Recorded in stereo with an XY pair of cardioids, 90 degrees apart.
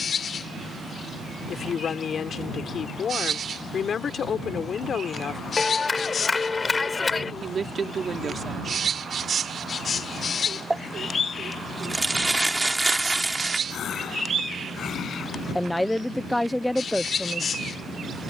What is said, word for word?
If you run the engine to keep warm, remember to open a window enough. He lifted the window sash. And neither did the guys who get it first for me.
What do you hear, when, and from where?
1.5 s a woman speaking: 60° left
5.6 s a clap: 35° left
7.4 s a woman speaking: 45° right
10.7 s crumpling: 15° right
13.7 s a gasp: 70° left
15.6 s a woman speaking: 10° left